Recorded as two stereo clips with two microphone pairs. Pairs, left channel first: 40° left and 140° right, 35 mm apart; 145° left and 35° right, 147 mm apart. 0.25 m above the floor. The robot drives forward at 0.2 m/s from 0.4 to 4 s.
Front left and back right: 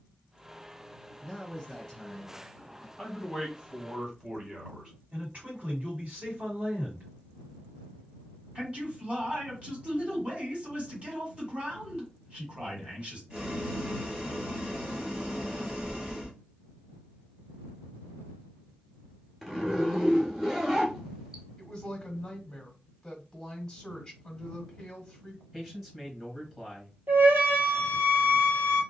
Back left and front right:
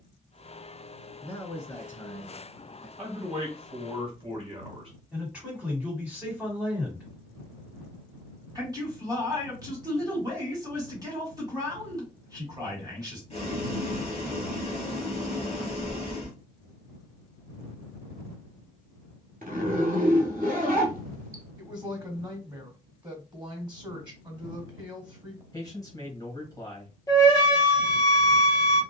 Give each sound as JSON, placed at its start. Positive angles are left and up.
{"t": 1.2, "sound": "a man speaking", "azimuth_deg": 90, "distance_m": 1.2}
{"t": 3.0, "sound": "a man speaking", "azimuth_deg": -60, "distance_m": 1.7}
{"t": 5.1, "sound": "a man speaking", "azimuth_deg": -115, "distance_m": 1.8}
{"t": 8.6, "sound": "a man speaking", "azimuth_deg": -95, "distance_m": 1.8}
{"t": 13.3, "sound": "boiling", "azimuth_deg": 175, "distance_m": 1.3}
{"t": 19.4, "sound": "a zipper", "azimuth_deg": -60, "distance_m": 1.0}
{"t": 21.6, "sound": "a woman speaking", "azimuth_deg": -25, "distance_m": 1.1}
{"t": 25.5, "sound": "a man speaking", "azimuth_deg": 175, "distance_m": 1.3}
{"t": 27.1, "sound": "a flute", "azimuth_deg": -150, "distance_m": 1.0}